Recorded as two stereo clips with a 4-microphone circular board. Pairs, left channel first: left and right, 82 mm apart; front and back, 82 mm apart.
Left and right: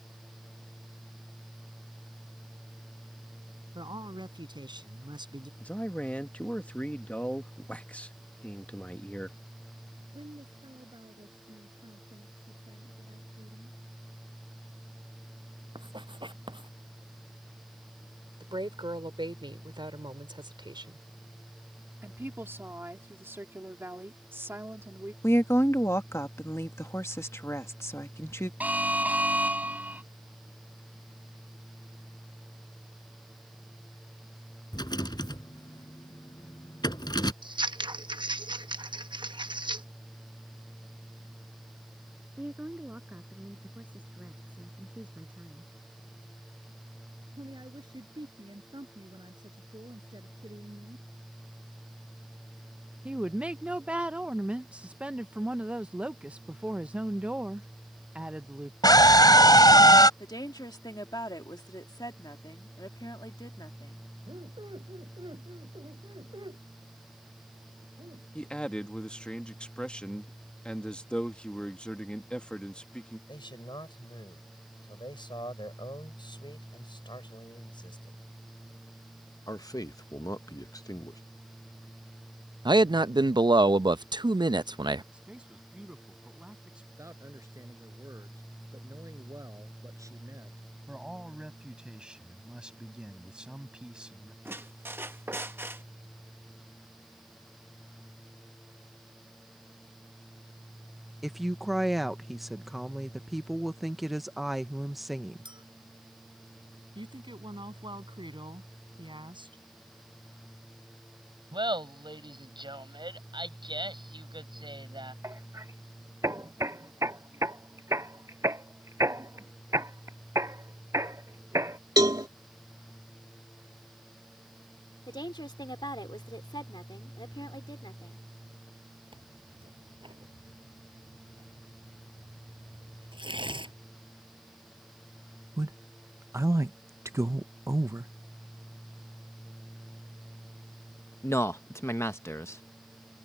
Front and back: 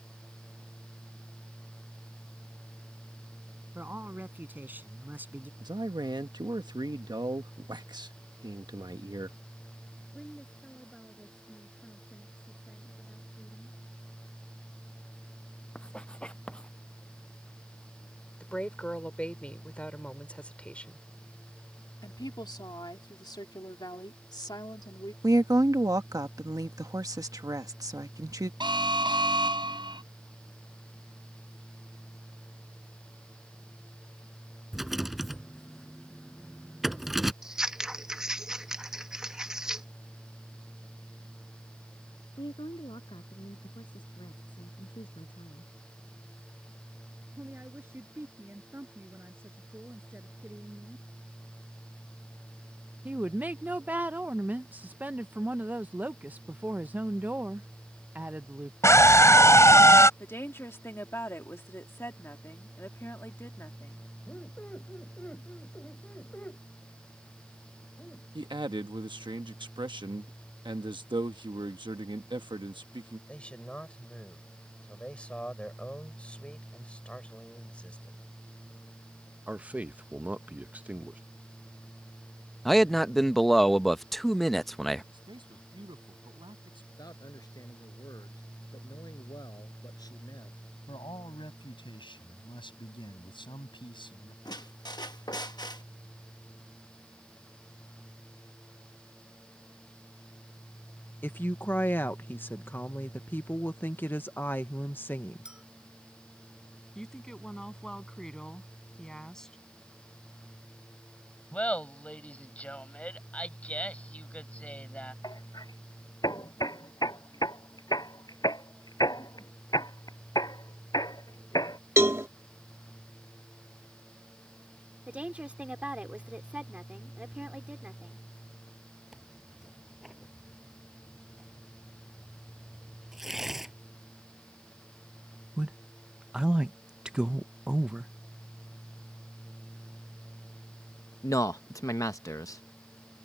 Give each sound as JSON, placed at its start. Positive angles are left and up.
{"t": 3.8, "sound": "a man speaking", "azimuth_deg": -115}
{"t": 5.6, "sound": "a man speaking", "azimuth_deg": 160}
{"t": 10.1, "sound": "a woman speaking", "azimuth_deg": -85}
{"t": 15.8, "sound": "writing", "azimuth_deg": -80}
{"t": 18.4, "sound": "a woman speaking", "azimuth_deg": -75}
{"t": 22.0, "sound": "a woman speaking", "azimuth_deg": -30}
{"t": 25.2, "sound": "a woman speaking", "azimuth_deg": 140}
{"t": 28.6, "sound": "an alarm", "azimuth_deg": -160}
{"t": 34.7, "sound": "a rattle", "azimuth_deg": 95}
{"t": 37.4, "sound": "scissors", "azimuth_deg": -100}
{"t": 42.4, "sound": "a woman speaking", "azimuth_deg": -20}
{"t": 47.4, "sound": "a woman speaking", "azimuth_deg": -115}
{"t": 53.0, "sound": "a woman speaking", "azimuth_deg": -145}
{"t": 58.8, "sound": "a scream", "azimuth_deg": 55}
{"t": 60.2, "sound": "a woman speaking", "azimuth_deg": 60}
{"t": 64.3, "sound": "a squeak", "azimuth_deg": -70}
{"t": 68.3, "sound": "a man speaking", "azimuth_deg": 165}
{"t": 73.3, "sound": "a man speaking", "azimuth_deg": 75}
{"t": 79.5, "sound": "a man speaking", "azimuth_deg": 110}
{"t": 82.7, "sound": "a man speaking", "azimuth_deg": -90}
{"t": 85.1, "sound": "a man speaking", "azimuth_deg": -165}
{"t": 87.0, "sound": "a man speaking", "azimuth_deg": -40}
{"t": 90.9, "sound": "a man speaking", "azimuth_deg": -10}
{"t": 94.5, "sound": "a squeak", "azimuth_deg": -25}
{"t": 101.2, "sound": "a woman speaking", "azimuth_deg": -5}
{"t": 105.5, "sound": "a clink", "azimuth_deg": -100}
{"t": 107.0, "sound": "a woman speaking", "azimuth_deg": -85}
{"t": 111.5, "sound": "laughter", "azimuth_deg": -75}
{"t": 115.2, "sound": "hammering", "azimuth_deg": -35}
{"t": 122.0, "sound": "a cowbell", "azimuth_deg": -125}
{"t": 125.1, "sound": "a woman speaking", "azimuth_deg": 105}
{"t": 129.1, "sound": "tearing paper", "azimuth_deg": -95}
{"t": 135.6, "sound": "a man speaking", "azimuth_deg": -110}
{"t": 141.2, "sound": "a man speaking", "azimuth_deg": 40}